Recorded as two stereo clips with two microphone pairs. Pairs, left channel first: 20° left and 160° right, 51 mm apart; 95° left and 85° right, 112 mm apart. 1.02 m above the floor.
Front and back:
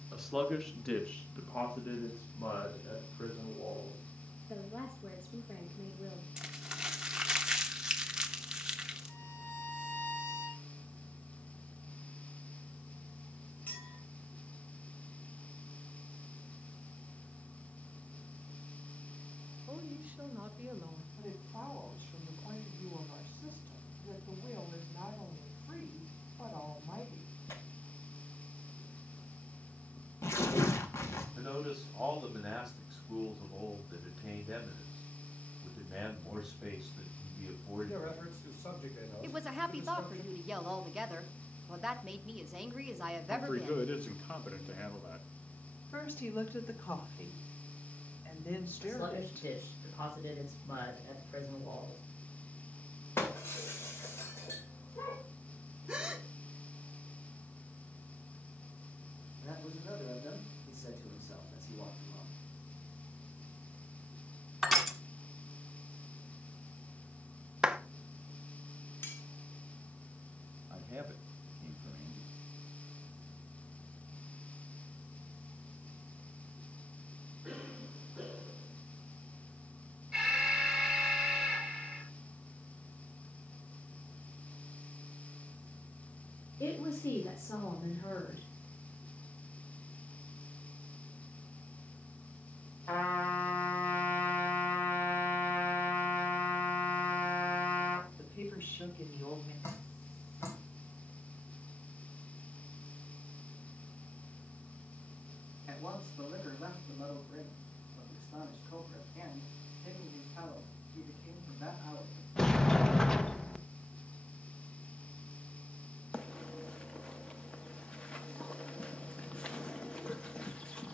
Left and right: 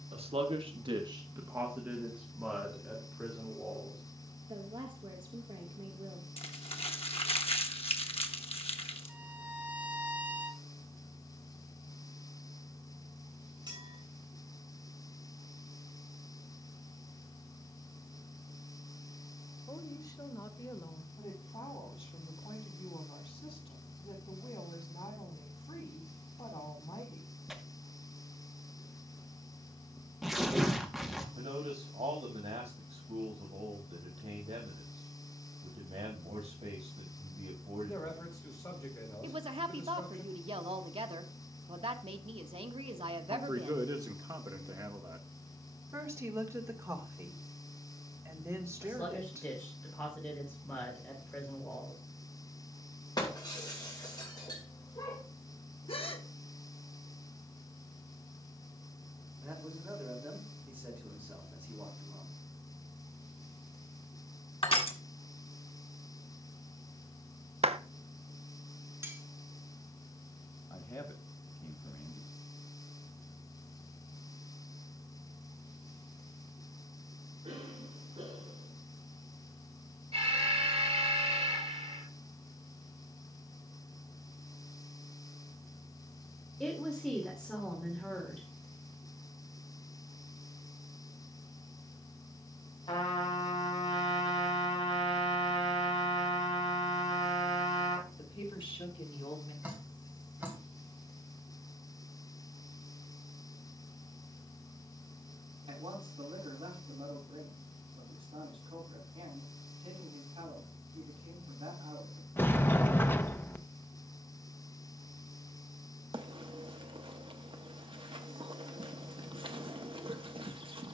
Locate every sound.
0.1 s a man speaking: 85° right, 1.3 m; by 4.0 s 15° left, 3 m
4.5 s a woman speaking: 45° right, 1.2 m
6.4 s crumpling: 120° left, 1.0 m
9.1 s a violin: 10° right, 1.0 m
13.7 s a clink: 35° right, 5 m
19.7 s a woman speaking: 145° left, 0.9 m
21.2 s a woman speaking: 65° left, 6 m
27.5 s tearing paper: 5° left, 1.2 m
31.4 s a man speaking: 80° right, 6 m
37.8 s a man speaking: 40° left, 2.5 m
39.2 s a woman speaking: 80° right, 1.0 m
43.3 s a man speaking: 35° right, 1.3 m
45.9 s a woman speaking: 25° right, 1.7 m
48.8 s a man speaking: 25° left, 3.5 m
53.2 s breaking glass: 45° left, 2 m
55.9 s a gasp: 125° left, 0.8 m
59.4 s a man speaking: 10° right, 3 m
64.6 s crushing: 105° left, 1.6 m
67.6 s a clap: 90° right, 0.6 m
69.0 s cutlery clinking: 20° right, 1.2 m
70.7 s a man speaking: 145° left, 1.1 m
77.4 s a cough: 75° right, 4.5 m
80.1 s an alarm: 75° right, 3.5 m
86.6 s a woman speaking: 15° left, 2.5 m
92.9 s a trumpet: 60° left, 3 m
98.2 s a woman speaking: 60° left, 3 m
99.6 s dripping: 10° right, 3.5 m
105.7 s a man speaking: 50° right, 7.5 m
112.4 s a sliding door: 65° left, 0.5 m
116.1 s a bird: 50° right, 0.9 m